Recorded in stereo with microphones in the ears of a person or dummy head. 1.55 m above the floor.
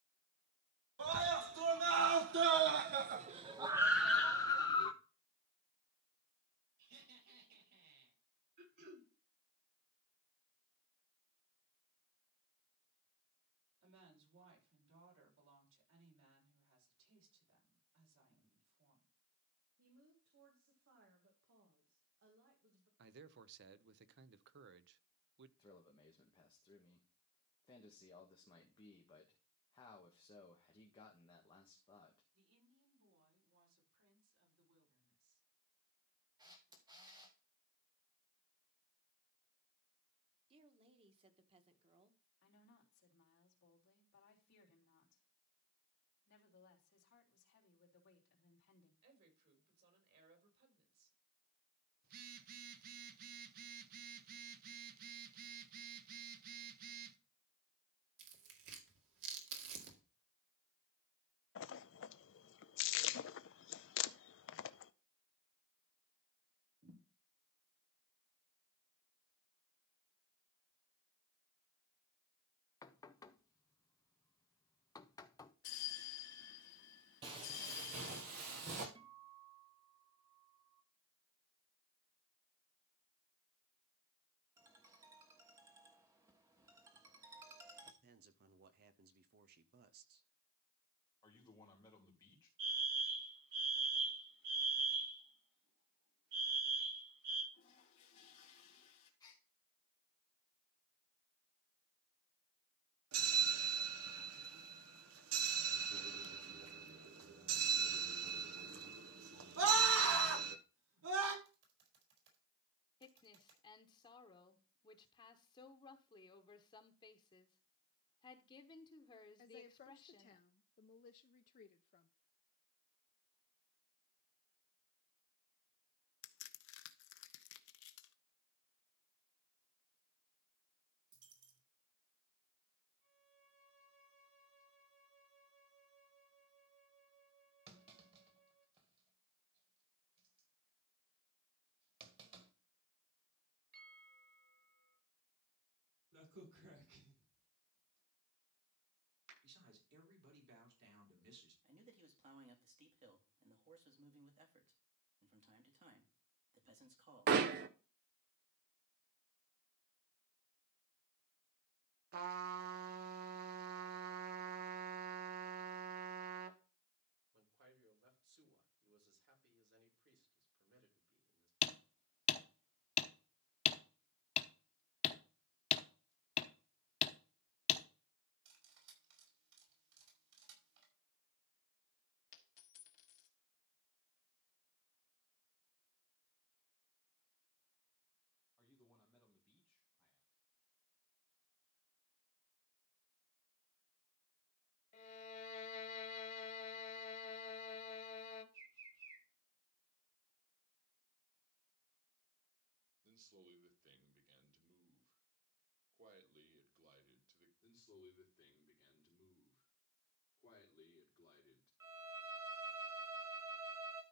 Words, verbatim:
A man's wife and daughter belong to any man who has a taste to them, as I am informed. He moved towards the fire, but paused. A light was... I therefore said, with a kind of courage, would... A thrill of amazement passed through me. Fantasy all this might be, but how, if so, had he gotten that last thought? The Indian boy was a prince of the wilderness. Dear lady, said the peasant girl. I know not, said Miles boldly, but I fear him not. Nevertheless, his heart was heavy with the weight of impending. Every prude puts on an air of repugnance. Depends upon what happens before she busts. Are you the one I met on the beach? Sickness and sorrow, which passed so roughly over some faces, had given to hers As the they expression. Approached the town, the militia retreated from. Knuckle cracking. Besides, everybody bows down to Missus I knew that he was plowing up the steep hill, and the horse was moving with effort, and from time to time, the peasants called. When Kwairyou left Suwa, he was as happy as any priest is permitted to be in this. Are you the one I met on the beach? I asked. Then slowly the thing began to move. Quietly it glided to the... Then slowly the thing began to move. Quietly it glided...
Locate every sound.
1.0 s a scream: 80° right, 1.7 m; by 4.9 s 30° left (ahead or behind), 1.0 m
6.8 s laughter: 60° right (ahead or behind), 8 m
8.6 s throat clearing: 60° right (ahead or behind), 6 m
13.8 s a woman speaking: 80° right, 6.5 m
19.8 s a woman speaking: 65° right (ahead or behind), 2.5 m
23.0 s a man speaking: 65° right (ahead or behind), 0.8 m
25.6 s a man speaking: 25° left (ahead or behind), 1.5 m
32.3 s a woman speaking: 80° right, 5 m
36.4 s a camera shutter: 20° right (ahead or behind), 1.6 m
40.5 s a woman speaking: 30° right (ahead or behind), 1.4 m
42.4 s a woman speaking: 60° left (ahead or behind), 3 m
49.0 s a woman speaking: 60° right (ahead or behind), 4 m
52.0 s a phone buzzing: 50° right (ahead or behind), 0.9 m
58.2 s tearing paper: 70° right (ahead or behind), 2.0 m
61.5 s a splash: 65° left (ahead or behind), 0.5 m
66.8 s a thud: 50° right (ahead or behind), 3 m
72.8 s knocking: 20° left (ahead or behind), 0.7 m
75.6 s a bell: 65° left (ahead or behind), 1.5 m
77.2 s footsteps: 25° right (ahead or behind), 2 m; by 78.8 s 50° right (ahead or behind), 2.5 m
79.0 s a guitar: 25° right (ahead or behind), 0.9 m
84.6 s a ringtone: 15° right (ahead or behind), 1.1 m
88.0 s a man speaking: 55° right (ahead or behind), 0.8 m
91.2 s a man speaking: 20° left (ahead or behind), 3.5 m
92.6 s a fire alarm: 65° right (ahead or behind), 3.5 m
97.5 s a toilet flushing: 30° left (ahead or behind), 2.0 m
99.2 s a gasp: 20° left (ahead or behind), 2 m
103.1 s a bell: 90° right, 1.2 m
109.6 s a scream: 80° right, 4.5 m
111.5 s typing on a keyboard: 60° right (ahead or behind), 4 m
113.0 s a woman speaking: 25° left (ahead or behind), 1.0 m
119.4 s a woman speaking: 45° left (ahead or behind), 0.6 m
126.2 s a crack: 70° left (ahead or behind), 0.8 m
131.1 s a dropped coin: 60° right (ahead or behind), 2.5 m
133.0 s a violin: 70° right (ahead or behind), 3.5 m
137.7 s a clunk: 30° right (ahead or behind), 1.8 m
143.7 s a bell: 55° right (ahead or behind), 5 m
146.1 s a crack: 70° right (ahead or behind), 6.5 m
149.4 s a man speaking: 65° right (ahead or behind), 3.5 m
151.6 s a man speaking: 35° right (ahead or behind), 2.5 m
157.3 s hammering: 50° right (ahead or behind), 0.6 m
162.1 s a trumpet: 55° right (ahead or behind), 1.0 m
167.3 s a man speaking: 65° right (ahead or behind), 3 m
171.6 s hammering: 40° left (ahead or behind), 0.9 m
178.4 s cutlery clinking: 70° right (ahead or behind), 5 m
182.3 s a dropped coin: 45° left (ahead or behind), 1.3 m
188.6 s a man speaking: 5° left (ahead or behind), 1.9 m
194.9 s a violin: 40° left (ahead or behind), 1.2 m
198.5 s a bird: 90° right, 6 m
203.0 s a man speaking: 50° right (ahead or behind), 2.0 m
207.6 s a man speaking: 30° left (ahead or behind), 3.5 m
211.8 s a violin: 10° right (ahead or behind), 0.8 m